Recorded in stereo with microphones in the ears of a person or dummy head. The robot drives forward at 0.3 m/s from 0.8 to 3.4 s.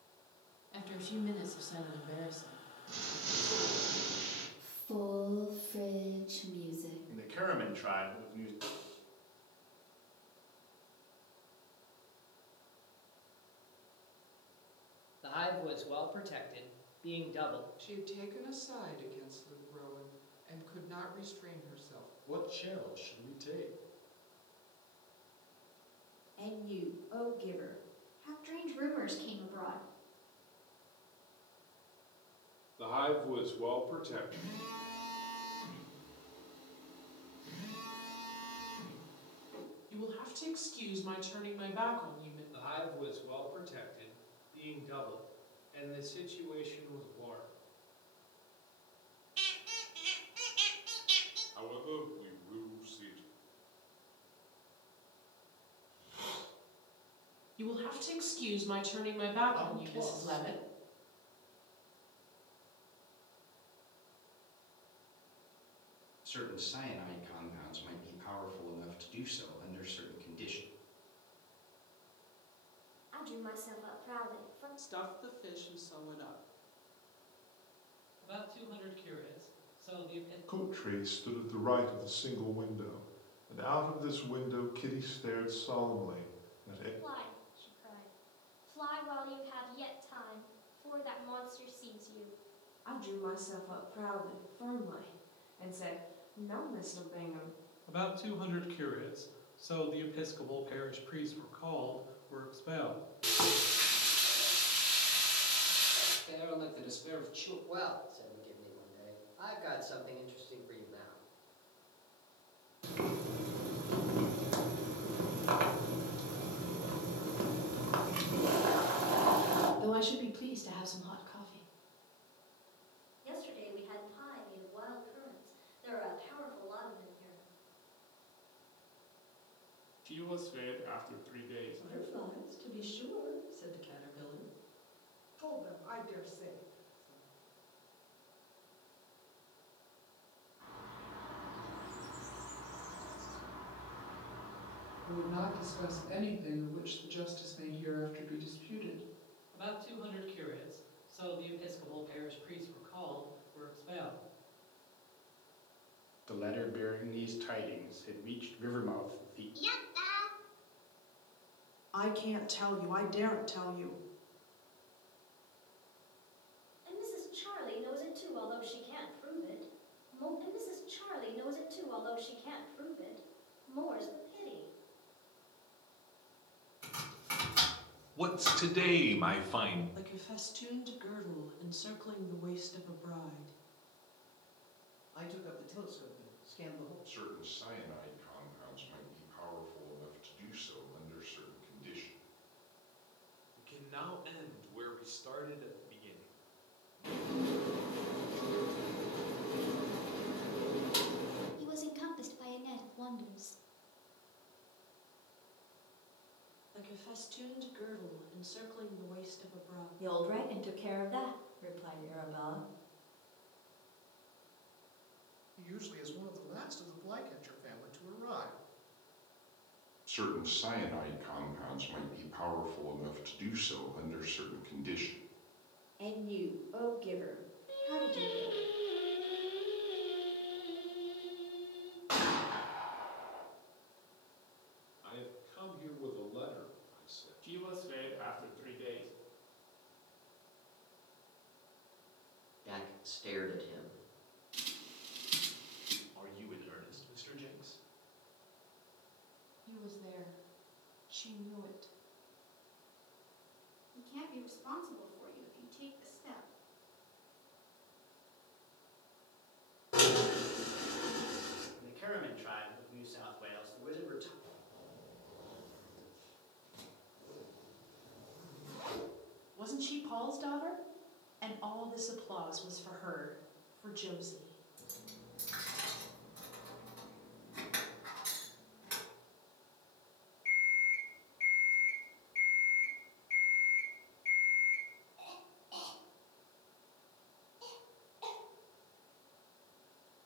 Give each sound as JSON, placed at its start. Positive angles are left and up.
{"t": 0.7, "sound": "a woman speaking", "side_deg": 35, "distance_m": 0.9}
{"t": 2.9, "sound": "an explosion", "side_deg": -65, "distance_m": 0.6}
{"t": 4.6, "sound": "a woman speaking", "side_deg": -25, "distance_m": 1.6}
{"t": 7.1, "sound": "a man speaking", "side_deg": -55, "distance_m": 0.7}
{"t": 8.6, "sound": "a snare drum", "side_deg": -5, "distance_m": 0.7}
{"t": 15.2, "sound": "a man speaking", "side_deg": 35, "distance_m": 0.5}
{"t": 17.8, "sound": "a woman speaking", "side_deg": -35, "distance_m": 0.7}
{"t": 22.3, "sound": "a man speaking", "side_deg": 60, "distance_m": 1.1}
{"t": 26.4, "sound": "a woman speaking", "side_deg": 80, "distance_m": 0.9}
{"t": 28.4, "sound": "a woman speaking", "side_deg": -15, "distance_m": 1.0}
{"t": 32.8, "sound": "a man speaking", "side_deg": -30, "distance_m": 1.8}
{"t": 34.3, "sound": "a phone buzzing", "side_deg": -20, "distance_m": 1.8}
{"t": 39.9, "sound": "a woman speaking", "side_deg": 15, "distance_m": 1.6}
{"t": 42.5, "sound": "a man speaking", "side_deg": 60, "distance_m": 0.9}
{"t": 49.4, "sound": "a squeak", "side_deg": -40, "distance_m": 0.6}
{"t": 51.5, "sound": "a man speaking", "side_deg": -30, "distance_m": 0.5}
{"t": 55.9, "sound": "a hiss", "side_deg": -20, "distance_m": 0.9}
{"t": 57.6, "sound": "a woman speaking", "side_deg": -25, "distance_m": 1.5}
{"t": 59.5, "sound": "a man speaking", "side_deg": -45, "distance_m": 0.7}
{"t": 66.2, "sound": "a man speaking", "side_deg": 45, "distance_m": 1.3}
{"t": 73.1, "sound": "a woman speaking", "side_deg": -30, "distance_m": 1.1}
{"t": 74.8, "sound": "a woman speaking", "side_deg": 15, "distance_m": 0.5}
{"t": 78.2, "sound": "a man speaking", "side_deg": -30, "distance_m": 0.9}
{"t": 80.5, "sound": "a man speaking", "side_deg": 20, "distance_m": 0.7}
{"t": 87.0, "sound": "a woman speaking", "side_deg": 20, "distance_m": 0.7}
{"t": 92.8, "sound": "a woman speaking", "side_deg": 25, "distance_m": 0.8}
{"t": 97.9, "sound": "a man speaking", "side_deg": 65, "distance_m": 0.6}
{"t": 103.2, "sound": "frying", "side_deg": 5, "distance_m": 0.8}
{"t": 106.3, "sound": "a man speaking", "side_deg": 35, "distance_m": 1.1}
{"t": 107.7, "sound": "a man speaking", "side_deg": -20, "distance_m": 0.9}
{"t": 112.8, "sound": "boiling", "side_deg": -45, "distance_m": 0.6}
{"t": 119.8, "sound": "a woman speaking", "side_deg": 25, "distance_m": 1.1}
{"t": 123.2, "sound": "a woman speaking", "side_deg": -5, "distance_m": 1.8}
{"t": 130.1, "sound": "a woman speaking", "side_deg": 50, "distance_m": 1.0}
{"t": 131.8, "sound": "a woman speaking", "side_deg": 15, "distance_m": 1.9}
{"t": 135.4, "sound": "a woman speaking", "side_deg": -5, "distance_m": 1.2}
{"t": 140.6, "sound": "a bird", "side_deg": -10, "distance_m": 1.4}
{"t": 145.0, "sound": "a woman speaking", "side_deg": -5, "distance_m": 1.9}
{"t": 149.5, "sound": "a man speaking", "side_deg": 0, "distance_m": 1.6}
{"t": 156.3, "sound": "a man speaking", "side_deg": 15, "distance_m": 0.8}
{"t": 159.6, "sound": "a woman speaking", "side_deg": 65, "distance_m": 0.7}
{"t": 161.9, "sound": "a woman speaking", "side_deg": 75, "distance_m": 0.9}
{"t": 166.8, "sound": "a woman speaking", "side_deg": -15, "distance_m": 1.5}
{"t": 170.4, "sound": "a woman speaking", "side_deg": 15, "distance_m": 1.6}
{"t": 176.8, "sound": "chopping", "side_deg": -15, "distance_m": 1.9}
{"t": 178.2, "sound": "a man speaking", "side_deg": 5, "distance_m": 0.5}
{"t": 179.9, "sound": "a woman speaking", "side_deg": 80, "distance_m": 0.8}
{"t": 185.1, "sound": "a man speaking", "side_deg": 35, "distance_m": 0.5}
{"t": 187.1, "sound": "a man speaking", "side_deg": -35, "distance_m": 0.8}
{"t": 193.6, "sound": "a man speaking", "side_deg": -35, "distance_m": 0.6}
{"t": 197.0, "sound": "dishes clattering", "side_deg": 30, "distance_m": 1.3}
{"t": 201.6, "sound": "a woman speaking", "side_deg": 60, "distance_m": 0.6}
{"t": 206.7, "sound": "a woman speaking", "side_deg": 5, "distance_m": 1.4}
{"t": 210.0, "sound": "a woman speaking", "side_deg": -35, "distance_m": 1.0}
{"t": 215.6, "sound": "a man speaking", "side_deg": -55, "distance_m": 0.7}
{"t": 220.1, "sound": "a man speaking", "side_deg": -15, "distance_m": 0.5}
{"t": 226.0, "sound": "a woman speaking", "side_deg": -15, "distance_m": 0.6}
{"t": 227.7, "sound": "singing", "side_deg": 40, "distance_m": 0.5}
{"t": 232.1, "sound": "a gunshot", "side_deg": -5, "distance_m": 1.1}
{"t": 235.0, "sound": "a man speaking", "side_deg": 50, "distance_m": 0.9}
{"t": 237.4, "sound": "a woman speaking", "side_deg": -25, "distance_m": 1.6}
{"t": 242.7, "sound": "a man speaking", "side_deg": 10, "distance_m": 1.3}
{"t": 244.5, "sound": "a bird", "side_deg": -40, "distance_m": 0.7}
{"t": 246.2, "sound": "a man speaking", "side_deg": -25, "distance_m": 0.9}
{"t": 249.7, "sound": "a woman speaking", "side_deg": -25, "distance_m": 0.8}
{"t": 253.9, "sound": "a woman speaking", "side_deg": 20, "distance_m": 1.3}
{"t": 259.9, "sound": "a drill", "side_deg": 65, "distance_m": 1.1}
{"t": 261.8, "sound": "a man speaking", "side_deg": -5, "distance_m": 1.8}
{"t": 264.4, "sound": "a zipper", "side_deg": -10, "distance_m": 1.3}
{"t": 269.6, "sound": "a woman speaking", "side_deg": -10, "distance_m": 0.6}
{"t": 274.8, "sound": "a dropped coin", "side_deg": -5, "distance_m": 1.6}
{"t": 280.4, "sound": "an alarm clock", "side_deg": 20, "distance_m": 1.9}
{"t": 285.2, "sound": "a cough", "side_deg": 5, "distance_m": 0.9}